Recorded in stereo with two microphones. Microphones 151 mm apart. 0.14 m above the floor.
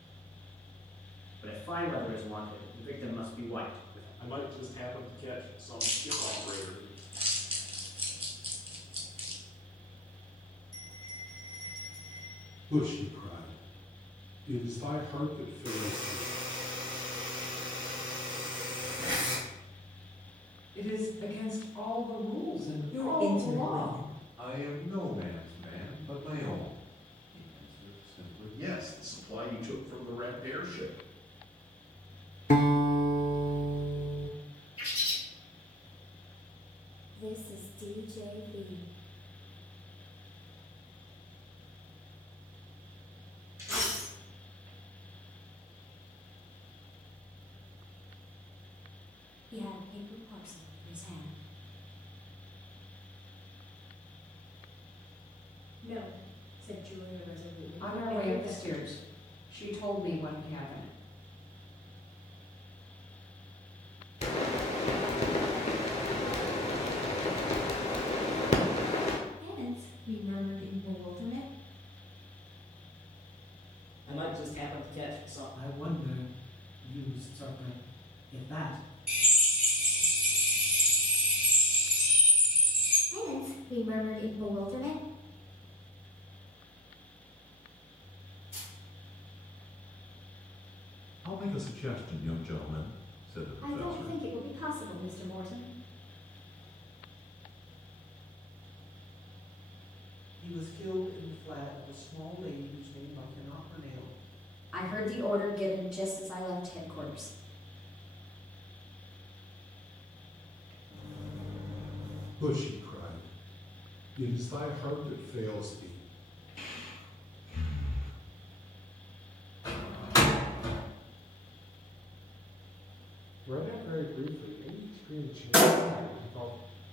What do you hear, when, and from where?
1.4 s a man speaking: 15° left (ahead or behind), 1.5 m
4.2 s a man speaking: 35° left (ahead or behind), 1.3 m
5.8 s chewing: 40° right (ahead or behind), 0.8 m
10.7 s a bell: 30° left (ahead or behind), 1.2 m
12.7 s a man speaking: 55° right (ahead or behind), 1.8 m
15.7 s a buzzer: 35° right (ahead or behind), 0.9 m
20.8 s a woman speaking: 25° left (ahead or behind), 1.5 m
22.9 s a woman speaking: 15° right (ahead or behind), 1.1 m
24.4 s a man speaking: 30° right (ahead or behind), 1.6 m
28.6 s a man speaking: 25° right (ahead or behind), 1.5 m
32.5 s a guitar: 60° left (ahead or behind), 0.8 m
34.8 s a bird: 40° left (ahead or behind), 1.8 m
37.1 s a woman speaking: 30° left (ahead or behind), 1.3 m
43.6 s a dropped coin: 20° right (ahead or behind), 1.1 m
49.5 s a woman speaking: 10° right (ahead or behind), 1.1 m
55.8 s a woman speaking: centre (ahead or behind), 1.6 m
57.8 s a woman speaking: 30° left (ahead or behind), 1.3 m
64.2 s a pop: 50° left (ahead or behind), 0.7 m
69.4 s a woman speaking: 50° right (ahead or behind), 1.9 m
74.1 s a man speaking: 55° left (ahead or behind), 1.7 m
75.5 s a man speaking: 10° left (ahead or behind), 1.3 m
79.1 s a drill: 60° left (ahead or behind), 1.2 m
83.1 s a woman speaking: 20° right (ahead or behind), 1.1 m
88.5 s a camera shutter: 40° right (ahead or behind), 1.9 m
91.2 s a man speaking: 5° left (ahead or behind), 1.0 m
93.6 s a woman speaking: 30° right (ahead or behind), 1.8 m
100.4 s a woman speaking: 15° left (ahead or behind), 1.9 m
104.7 s a woman speaking: 5° right (ahead or behind), 1.2 m
110.9 s a microwave: 20° right (ahead or behind), 1.1 m
112.4 s a man speaking: 25° right (ahead or behind), 1.3 m
116.6 s breathing: 75° left (ahead or behind), 0.5 m
119.7 s a door slam: 25° left (ahead or behind), 0.8 m
123.5 s a man speaking: 35° left (ahead or behind), 1.3 m
125.5 s a door slam: 10° right (ahead or behind), 1.3 m